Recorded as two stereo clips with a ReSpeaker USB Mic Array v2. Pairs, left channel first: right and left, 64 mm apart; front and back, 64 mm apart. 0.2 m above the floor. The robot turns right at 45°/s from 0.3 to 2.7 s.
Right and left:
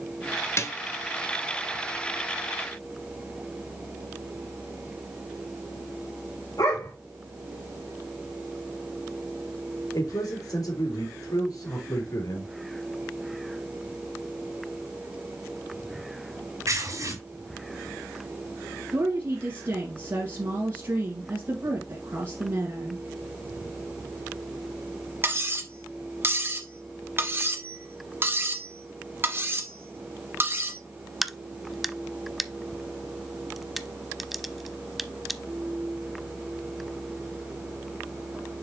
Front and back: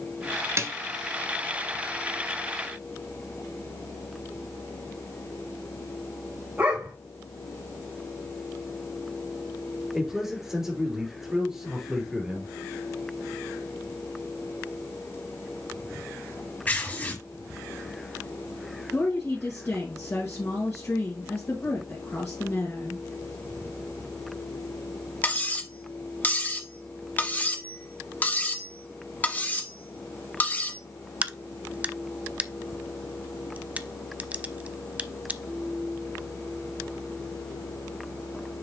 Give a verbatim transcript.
A pleasant sense of relief thrilled softly through him. Nor did he disdain so small a stream as the brook that crossed the meadow.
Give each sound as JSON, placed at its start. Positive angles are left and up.
{"t": 0.6, "sound": "a snare drum", "azimuth_deg": -135, "distance_m": 0.7}
{"t": 6.6, "sound": "a dog barking", "azimuth_deg": -110, "distance_m": 3.5}
{"t": 9.9, "sound": "a man speaking", "azimuth_deg": -95, "distance_m": 3.0}
{"t": 16.7, "sound": "tearing paper", "azimuth_deg": 65, "distance_m": 4.0}
{"t": 18.9, "sound": "a woman speaking", "azimuth_deg": 55, "distance_m": 2.0}
{"t": 25.2, "sound": "cutlery clinking", "azimuth_deg": 55, "distance_m": 1.1}
{"t": 31.2, "sound": "a crack", "azimuth_deg": 175, "distance_m": 0.5}